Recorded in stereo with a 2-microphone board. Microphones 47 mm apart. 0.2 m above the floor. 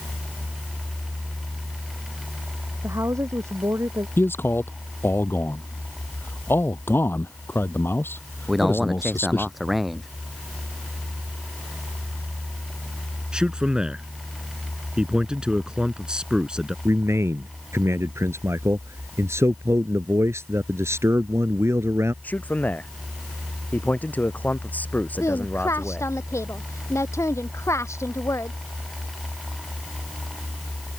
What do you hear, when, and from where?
2.8 s a woman speaking: 80° right
4.2 s a man speaking: 50° left (ahead or behind)
8.5 s a man speaking: 5° right (ahead or behind)
13.3 s a man speaking: 15° right (ahead or behind)
16.9 s a man speaking: 70° right (ahead or behind)
22.2 s a man speaking: 35° left (ahead or behind)
25.2 s a woman speaking: 75° left (ahead or behind)